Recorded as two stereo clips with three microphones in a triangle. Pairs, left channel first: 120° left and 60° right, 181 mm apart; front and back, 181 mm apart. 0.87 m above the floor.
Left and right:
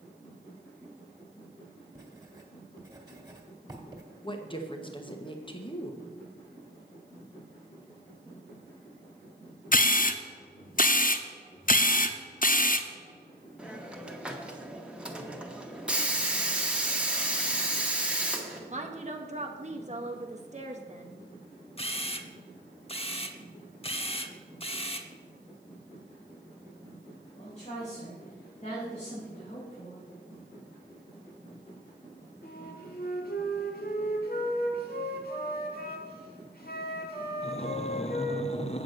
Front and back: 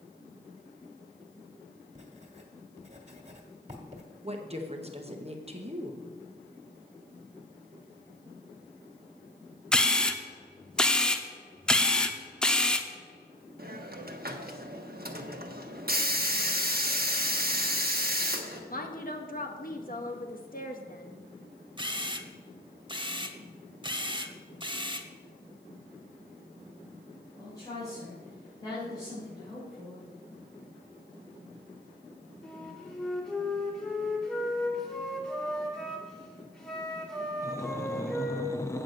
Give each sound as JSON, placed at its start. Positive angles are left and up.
{"t": 1.9, "sound": "writing", "azimuth_deg": -125, "distance_m": 1.6}
{"t": 4.2, "sound": "a woman speaking", "azimuth_deg": 160, "distance_m": 1.0}
{"t": 9.7, "sound": "a camera shutter", "azimuth_deg": 85, "distance_m": 0.5}
{"t": 13.6, "sound": "a hiss", "azimuth_deg": -145, "distance_m": 0.9}
{"t": 18.7, "sound": "a woman speaking", "azimuth_deg": -20, "distance_m": 1.1}
{"t": 21.8, "sound": "a camera shutter", "azimuth_deg": 140, "distance_m": 0.7}
{"t": 27.4, "sound": "a woman speaking", "azimuth_deg": 70, "distance_m": 4.0}
{"t": 32.4, "sound": "a flute", "azimuth_deg": 85, "distance_m": 1.5}
{"t": 37.4, "sound": "breathing", "azimuth_deg": 70, "distance_m": 0.6}